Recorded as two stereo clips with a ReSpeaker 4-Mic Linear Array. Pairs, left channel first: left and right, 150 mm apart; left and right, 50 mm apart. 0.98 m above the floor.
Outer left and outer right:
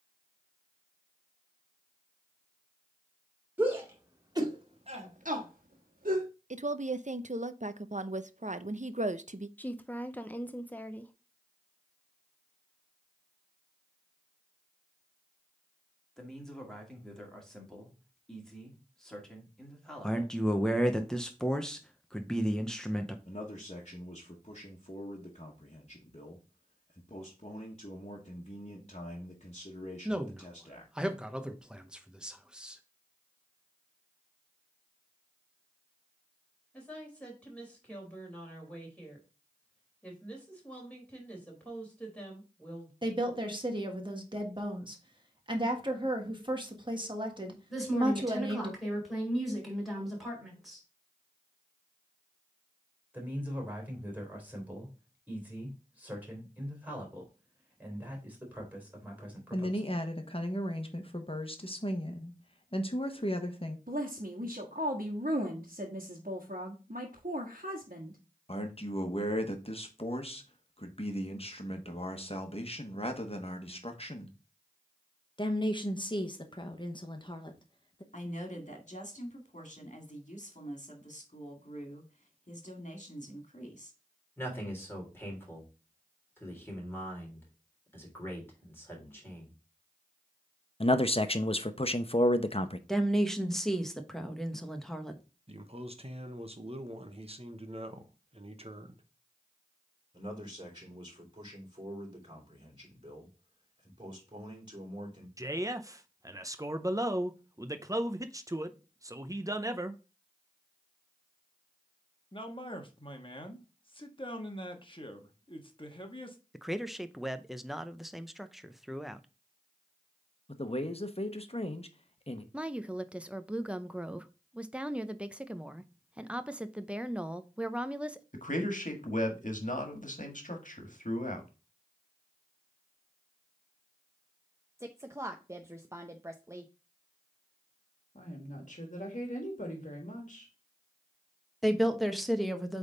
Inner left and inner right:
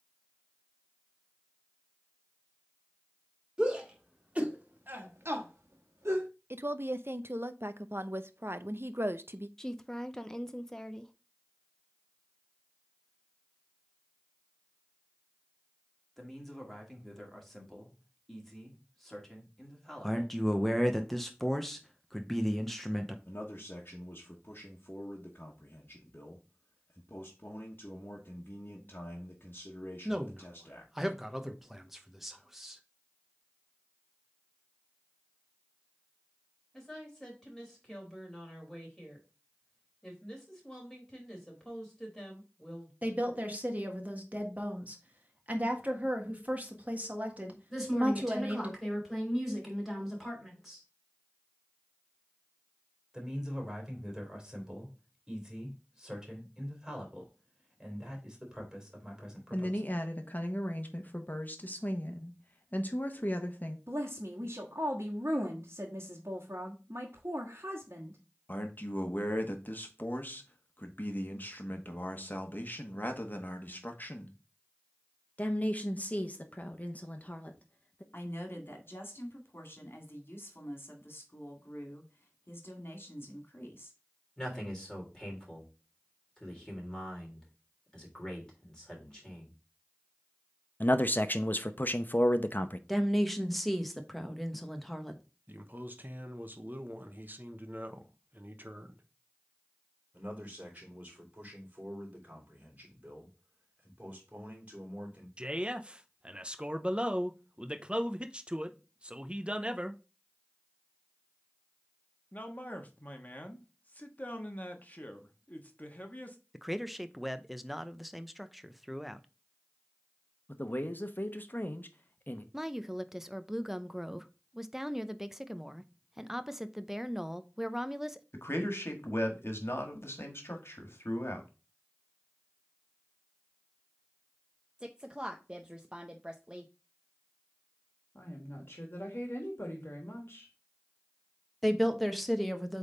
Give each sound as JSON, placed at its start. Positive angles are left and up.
{"t": 3.6, "sound": "a shout", "side_deg": -15, "distance_m": 2.5}
{"t": 6.5, "sound": "a woman speaking", "side_deg": -60, "distance_m": 0.6}
{"t": 9.6, "sound": "a woman speaking", "side_deg": 10, "distance_m": 0.6}
{"t": 16.2, "sound": "a man speaking", "side_deg": 5, "distance_m": 2.0}
{"t": 20.0, "sound": "a man speaking", "side_deg": 5, "distance_m": 0.7}
{"t": 23.2, "sound": "a man speaking", "side_deg": 45, "distance_m": 1.3}
{"t": 30.1, "sound": "a man speaking", "side_deg": -5, "distance_m": 1.0}
{"t": 36.7, "sound": "a woman speaking", "side_deg": 10, "distance_m": 4.0}
{"t": 43.0, "sound": "a woman speaking", "side_deg": -35, "distance_m": 1.5}
{"t": 47.7, "sound": "a woman speaking", "side_deg": 0, "distance_m": 4.5}
{"t": 53.1, "sound": "a man speaking", "side_deg": -10, "distance_m": 3.0}
{"t": 59.5, "sound": "a woman speaking", "side_deg": 40, "distance_m": 1.1}
{"t": 63.9, "sound": "a woman speaking", "side_deg": -70, "distance_m": 1.4}
{"t": 68.5, "sound": "a man speaking", "side_deg": 40, "distance_m": 1.2}
{"t": 75.4, "sound": "a woman speaking", "side_deg": 35, "distance_m": 1.0}
{"t": 78.1, "sound": "a woman speaking", "side_deg": 55, "distance_m": 2.0}
{"t": 84.4, "sound": "a man speaking", "side_deg": 15, "distance_m": 3.5}
{"t": 90.8, "sound": "a man speaking", "side_deg": 40, "distance_m": 0.7}
{"t": 92.9, "sound": "a woman speaking", "side_deg": 5, "distance_m": 0.9}
{"t": 95.5, "sound": "a man speaking", "side_deg": -45, "distance_m": 1.0}
{"t": 100.1, "sound": "a man speaking", "side_deg": -35, "distance_m": 3.0}
{"t": 105.4, "sound": "a man speaking", "side_deg": -25, "distance_m": 0.6}
{"t": 112.3, "sound": "a man speaking", "side_deg": 35, "distance_m": 1.2}
{"t": 116.5, "sound": "a man speaking", "side_deg": 0, "distance_m": 0.5}
{"t": 120.5, "sound": "a man speaking", "side_deg": 45, "distance_m": 0.9}
{"t": 122.5, "sound": "a woman speaking", "side_deg": -10, "distance_m": 0.5}
{"t": 128.3, "sound": "a man speaking", "side_deg": 65, "distance_m": 1.5}
{"t": 134.8, "sound": "a woman speaking", "side_deg": -20, "distance_m": 0.5}
{"t": 138.2, "sound": "a woman speaking", "side_deg": 60, "distance_m": 1.6}
{"t": 141.6, "sound": "a woman speaking", "side_deg": 0, "distance_m": 0.9}